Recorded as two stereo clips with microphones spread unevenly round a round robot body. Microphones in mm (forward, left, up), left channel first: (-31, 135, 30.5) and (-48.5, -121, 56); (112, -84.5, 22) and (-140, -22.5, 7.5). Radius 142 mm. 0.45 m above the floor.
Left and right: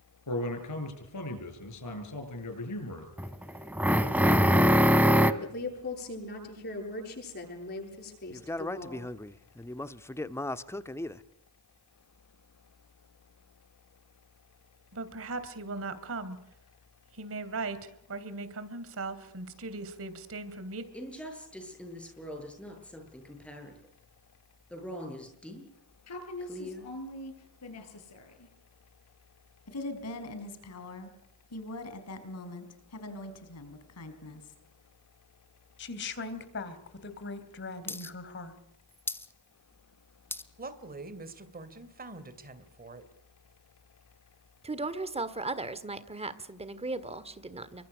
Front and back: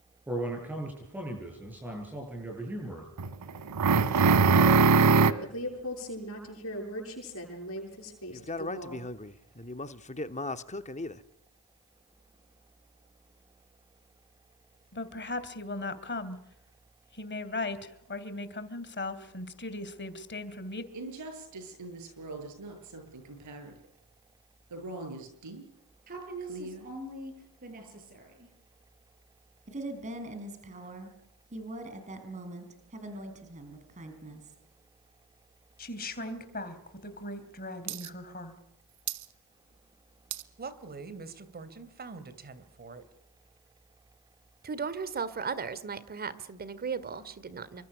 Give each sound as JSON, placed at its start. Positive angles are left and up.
{"t": 0.3, "sound": "a man speaking", "azimuth_deg": 80, "distance_m": 7.5}
{"t": 3.2, "sound": "a drill", "azimuth_deg": 180, "distance_m": 1.6}
{"t": 5.4, "sound": "a woman speaking", "azimuth_deg": 30, "distance_m": 10.0}
{"t": 8.3, "sound": "a man speaking", "azimuth_deg": 25, "distance_m": 1.0}
{"t": 14.9, "sound": "a woman speaking", "azimuth_deg": -60, "distance_m": 3.0}
{"t": 20.9, "sound": "a woman speaking", "azimuth_deg": 170, "distance_m": 8.5}
{"t": 26.1, "sound": "a woman speaking", "azimuth_deg": 105, "distance_m": 8.0}
{"t": 29.7, "sound": "a woman speaking", "azimuth_deg": 100, "distance_m": 4.0}
{"t": 35.8, "sound": "a woman speaking", "azimuth_deg": 45, "distance_m": 3.0}
{"t": 37.9, "sound": "a dropped coin", "azimuth_deg": 170, "distance_m": 1.6}
{"t": 40.6, "sound": "a woman speaking", "azimuth_deg": -145, "distance_m": 3.0}
{"t": 44.6, "sound": "a woman speaking", "azimuth_deg": -160, "distance_m": 1.9}